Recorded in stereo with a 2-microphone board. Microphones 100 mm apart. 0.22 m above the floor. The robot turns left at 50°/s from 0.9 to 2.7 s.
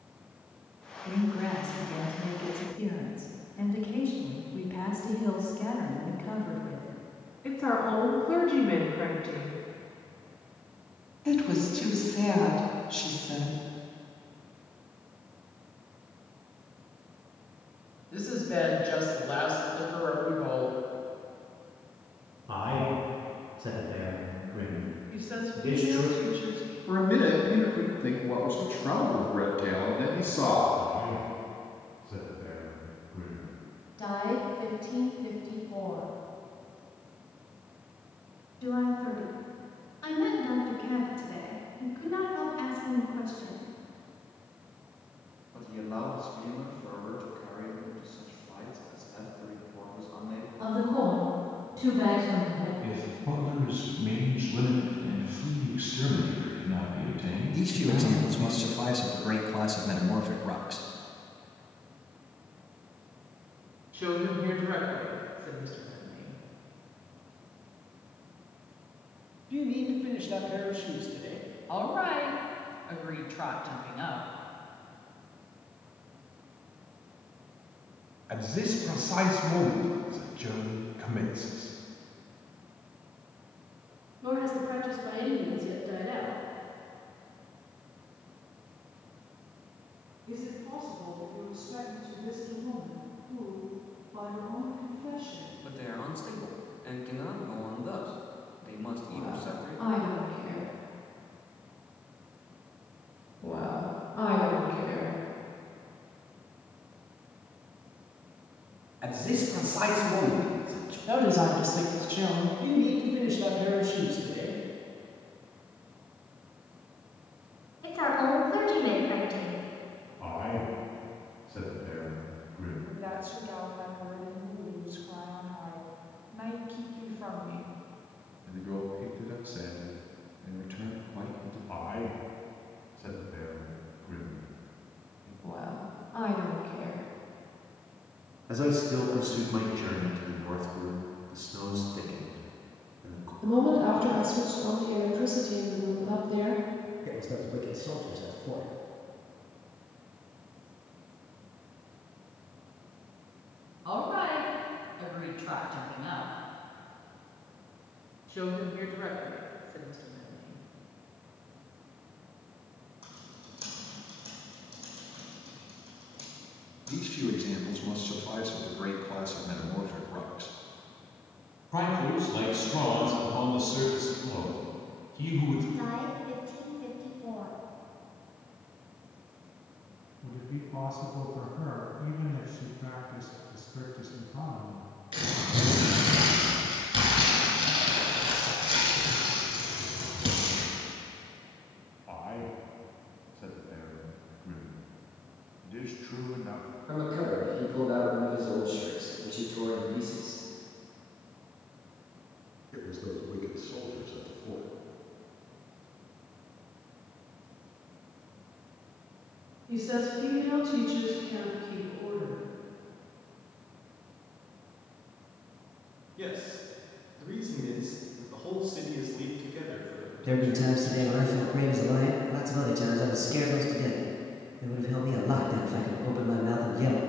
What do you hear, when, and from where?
1.1 s a woman speaking: 5° left (ahead or behind), 1.1 m; by 7.0 s 20° left (ahead or behind), 1.1 m
7.4 s a woman speaking: 10° left (ahead or behind), 2.0 m
11.2 s a woman speaking: 10° left (ahead or behind), 1.3 m
18.1 s a woman speaking: 20° left (ahead or behind), 1.3 m
22.5 s a man speaking: 60° right (ahead or behind), 2 m
25.1 s a woman speaking: 20° right (ahead or behind), 1.0 m
26.9 s a man speaking: 25° left (ahead or behind), 1.3 m
30.8 s a man speaking: 20° left (ahead or behind), 2 m
34.0 s a woman speaking: 40° left (ahead or behind), 1.7 m
38.6 s a woman speaking: 35° left (ahead or behind), 1.2 m
45.5 s a man speaking: 5° left (ahead or behind), 1.3 m
50.6 s a woman speaking: 40° right (ahead or behind), 2 m
52.8 s a man speaking: 20° right (ahead or behind), 1.3 m
57.5 s a man speaking: centre (ahead or behind), 1.0 m
63.9 s a woman speaking: 20° right (ahead or behind), 1.7 m
69.5 s a man speaking: 15° right (ahead or behind), 1.2 m
71.7 s a woman speaking: 20° left (ahead or behind), 0.9 m
78.3 s a man speaking: 15° right (ahead or behind), 0.9 m
84.2 s a woman speaking: 45° right (ahead or behind), 1.7 m
90.3 s a woman speaking: 60° right (ahead or behind), 1.9 m
95.6 s a man speaking: 20° left (ahead or behind), 1.0 m
99.1 s a woman speaking: 10° left (ahead or behind), 1.6 m
103.4 s a woman speaking: 25° left (ahead or behind), 2.5 m
109.0 s a man speaking: 20° right (ahead or behind), 1.5 m
111.1 s a woman speaking: 25° right (ahead or behind), 1.3 m
112.6 s a man speaking: 40° right (ahead or behind), 1.7 m
117.8 s a woman speaking: 50° left (ahead or behind), 1.5 m
120.2 s a man speaking: centre (ahead or behind), 1.9 m
122.8 s a woman speaking: 20° right (ahead or behind), 1.1 m
128.5 s a man speaking: 20° right (ahead or behind), 1.5 m
131.7 s a man speaking: 20° left (ahead or behind), 1.2 m
135.4 s a woman speaking: 20° left (ahead or behind), 1.1 m
138.5 s a man speaking: 40° right (ahead or behind), 1.6 m
143.4 s a woman speaking: 65° right (ahead or behind), 2.5 m
147.1 s a man speaking: 40° right (ahead or behind), 1.9 m
153.8 s a woman speaking: 60° right (ahead or behind), 2.0 m
158.3 s a woman speaking: 25° left (ahead or behind), 1.5 m
163.0 s typing on a keyboard: 80° right, 1.9 m
166.9 s a man speaking: 20° left (ahead or behind), 1.0 m
171.7 s a man speaking: 35° left (ahead or behind), 1.4 m
175.7 s a woman speaking: 10° right (ahead or behind), 1.6 m
180.2 s a man speaking: 45° left (ahead or behind), 1.7 m
185.1 s tearing paper: 70° right (ahead or behind), 1.3 m
192.1 s a man speaking: 15° left (ahead or behind), 1.0 m
196.9 s a man speaking: 50° right (ahead or behind), 2.5 m
202.7 s a man speaking: 40° left (ahead or behind), 1.7 m
209.7 s a woman speaking: 40° right (ahead or behind), 1.5 m
216.2 s a man speaking: 15° right (ahead or behind), 2 m
220.2 s a man speaking: 40° right (ahead or behind), 1.4 m